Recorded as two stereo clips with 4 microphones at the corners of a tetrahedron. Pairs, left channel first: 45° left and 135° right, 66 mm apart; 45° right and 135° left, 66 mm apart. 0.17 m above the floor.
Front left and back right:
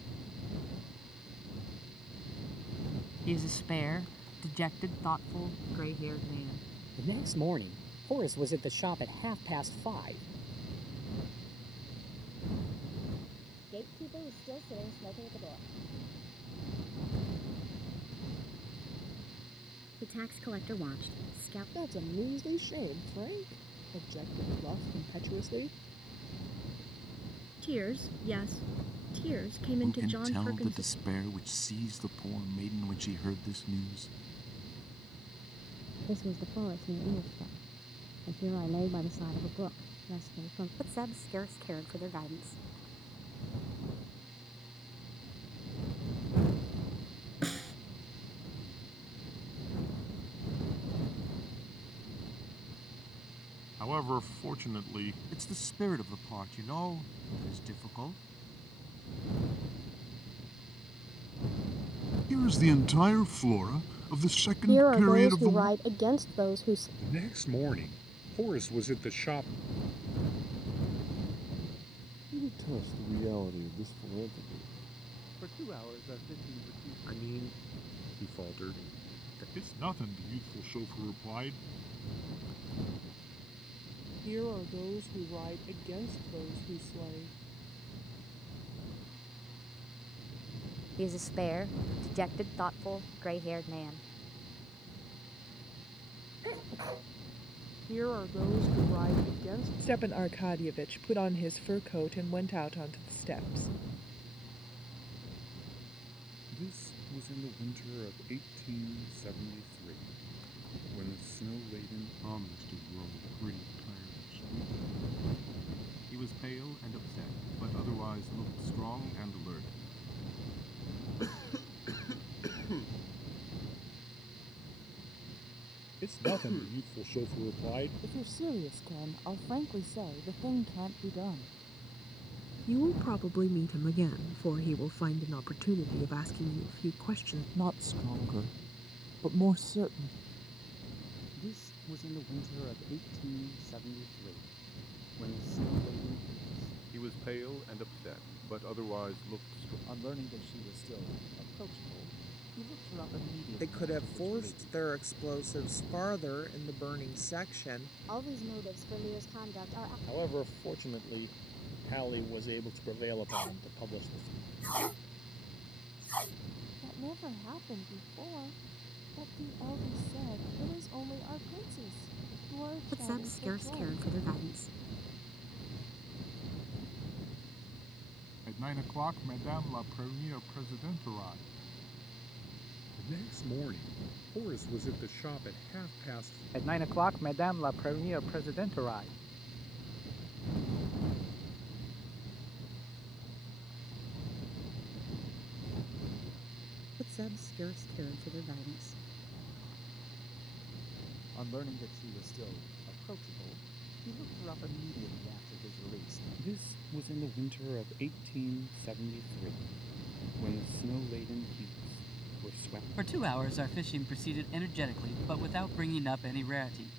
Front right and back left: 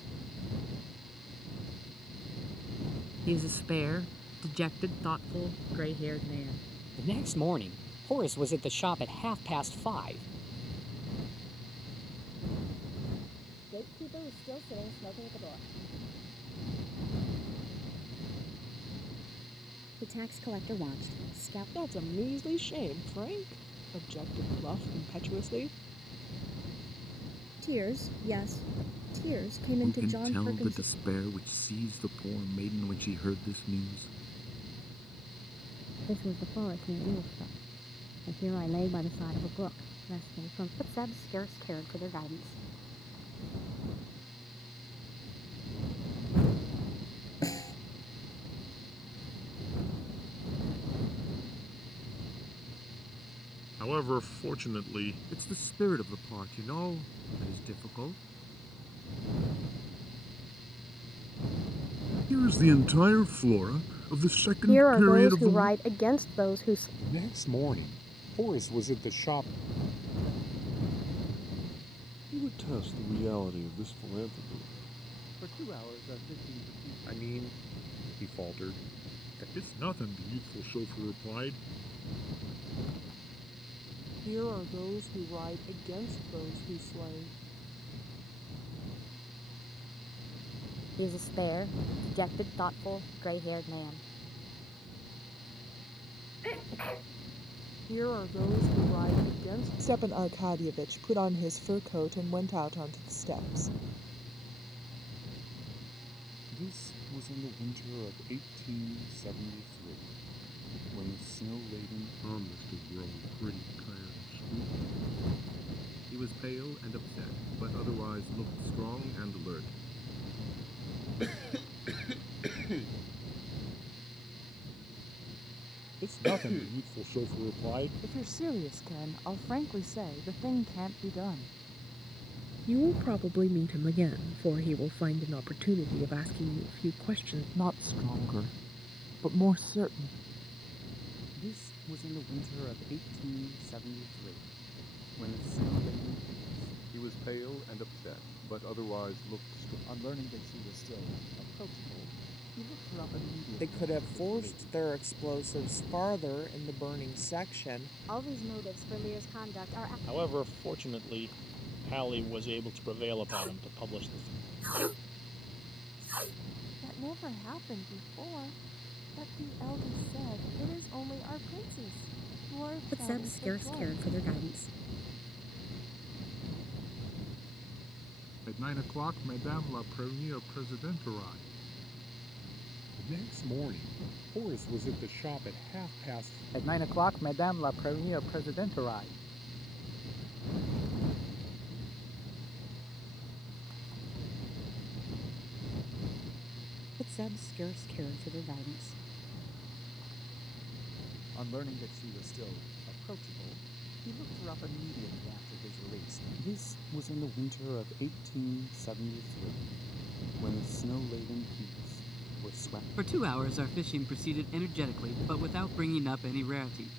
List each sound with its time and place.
3.3 s a woman speaking: 115° left; by 6.7 s 10° left
7.0 s a man speaking: 130° right
13.7 s a woman speaking: 30° right
20.0 s a woman speaking: 165° left
21.8 s a woman speaking: 125° right
27.6 s a woman speaking: 155° left
29.8 s a man speaking: 40° right
36.1 s a woman speaking: 115° right
40.8 s a woman speaking: 85° right
47.4 s a snare drum: 45° right
53.8 s a man speaking: 130° right
55.3 s a man speaking: 30° right
62.3 s a man speaking: 135° left
64.7 s a woman speaking: 115° right
67.0 s a man speaking: 30° right
72.3 s a man speaking: 145° right
75.4 s a man speaking: 25° right
77.1 s a man speaking: 10° left
79.5 s a man speaking: 80° right
84.2 s a woman speaking: 175° left
91.0 s a woman speaking: 45° right
96.4 s a sneeze: 115° right
97.9 s a woman speaking: 55° right
99.8 s a woman speaking: 115° left
106.5 s a man speaking: 175° left
112.2 s a man speaking: 75° right
116.1 s a man speaking: 110° left
121.2 s a cough: 50° left
126.0 s a man speaking: 90° left
128.0 s a woman speaking: 150° right
132.7 s a woman speaking: 75° left
137.6 s a woman speaking: 155° right
141.4 s a man speaking: 5° left
146.9 s a man speaking: 60° right
149.9 s a man speaking: 50° right
153.6 s a woman speaking: straight ahead
158.1 s a woman speaking: 150° right
160.1 s a man speaking: 55° left
163.3 s tape being pulled: 95° left
166.8 s a woman speaking: 110° right
172.9 s a woman speaking: 95° right
178.5 s a man speaking: 105° right
183.0 s a man speaking: 85° left
186.5 s a man speaking: 30° right
197.0 s a woman speaking: 140° right
201.3 s a man speaking: straight ahead
206.4 s a man speaking: 70° right
213.0 s a man speaking: 95° left